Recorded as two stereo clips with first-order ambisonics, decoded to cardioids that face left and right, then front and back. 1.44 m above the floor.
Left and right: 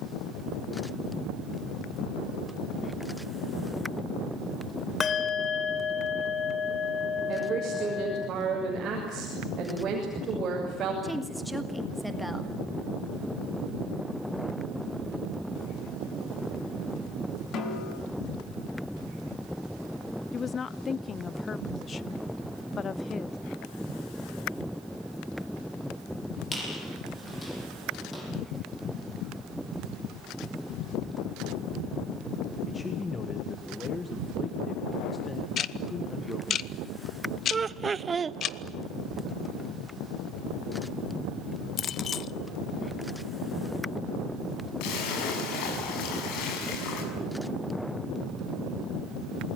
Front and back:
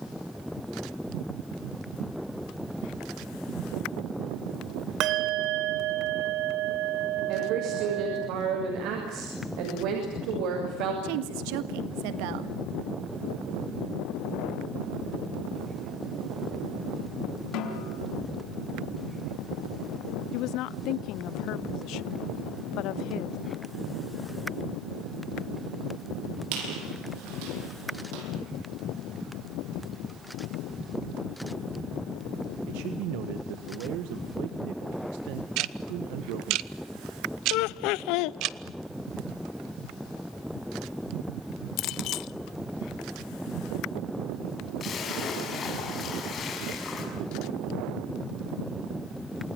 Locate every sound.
5.0 s a bell: 155° left, 1.6 m
7.3 s a woman speaking: 155° right, 6.5 m
11.0 s a woman speaking: straight behind, 1.6 m
17.5 s a snare drum: 35° left, 4.5 m
20.3 s a woman speaking: 25° left, 0.6 m
26.5 s a squeak: 165° left, 7.5 m
32.7 s a man speaking: 170° left, 1.7 m
35.6 s ticking: 150° left, 0.8 m
37.5 s laughter: 20° right, 0.6 m
41.8 s a clink: 30° left, 0.5 m
44.8 s a splash: 65° left, 6.5 m